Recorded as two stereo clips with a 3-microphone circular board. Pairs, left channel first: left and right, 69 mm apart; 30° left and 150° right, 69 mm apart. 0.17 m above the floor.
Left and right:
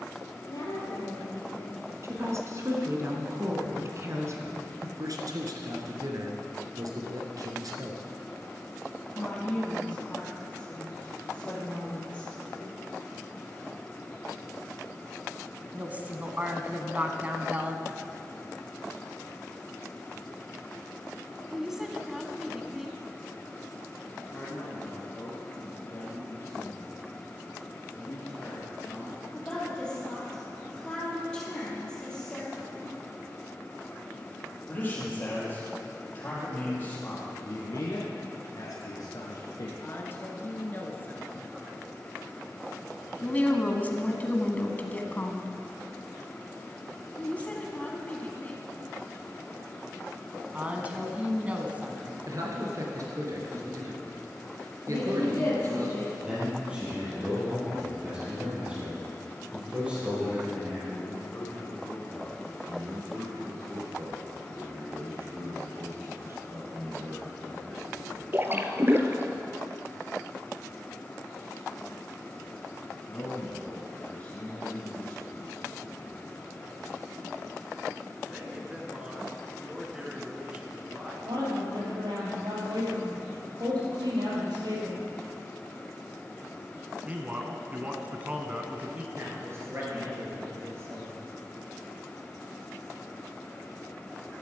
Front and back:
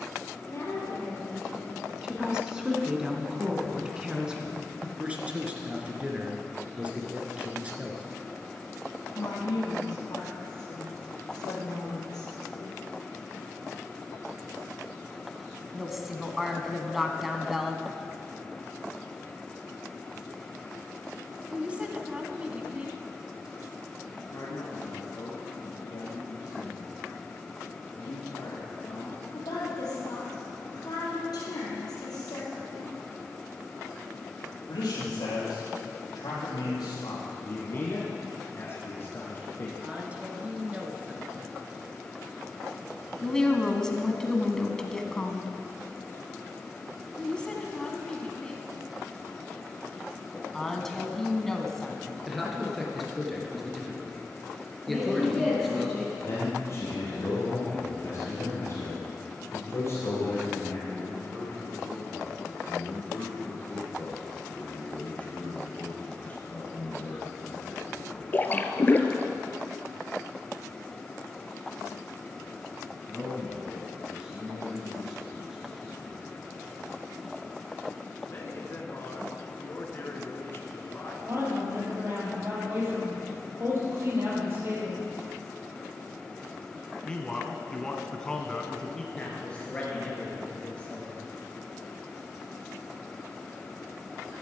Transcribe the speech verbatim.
She passed swiftly down the corridor to Karen's room. The first toast after dinner was the death of Jimmy's health. My ears are said Norris. No single arm could have knocked down Bella. You said your brother made you clean. Douglas thought cloud returns to circle. Tradition says traffic means stop. Do you mean it? Asked the astonished Kate. I told you no. Julia rose and went to the window to get calmed. You said your brother made you clean. Until he knows something. But how to affect his project was difficult. The authorities did. Then she had to go home as her master. First over and meanwhile, he watched the combat with an equal threatening.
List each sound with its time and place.
0.4 s a woman speaking: 75° left, 3.5 m
2.0 s a woman speaking: 75° right, 1.9 m
5.0 s a man speaking: 80° right, 2 m
9.2 s a woman speaking: 20° left, 4 m
15.7 s a woman speaking: 65° right, 1.1 m
21.5 s a woman speaking: 160° right, 1.0 m
24.2 s a man speaking: 35° left, 3 m
29.3 s a woman speaking: 15° left, 4 m
34.7 s a man speaking: 25° left, 5.5 m
37.4 s a man speaking: 75° left, 1.7 m
39.8 s a woman speaking: 145° left, 2 m
43.2 s a woman speaking: 95° left, 1.2 m
47.2 s a woman speaking: 80° left, 1.4 m
50.5 s a woman speaking: 50° right, 1.4 m
52.3 s a man speaking: 60° right, 3 m
54.9 s a woman speaking: 130° left, 2 m
56.2 s a man speaking: 15° right, 5.5 m
60.9 s a man speaking: 175° left, 5 m
62.7 s a man speaking: 40° right, 4 m
68.3 s a splash: 35° right, 0.9 m
73.1 s a man speaking: 135° left, 1.6 m
78.2 s a man speaking: 20° right, 2 m
81.2 s a woman speaking: 100° right, 5 m
87.0 s a man speaking: 40° right, 1.2 m
89.2 s a man speaking: 40° right, 3 m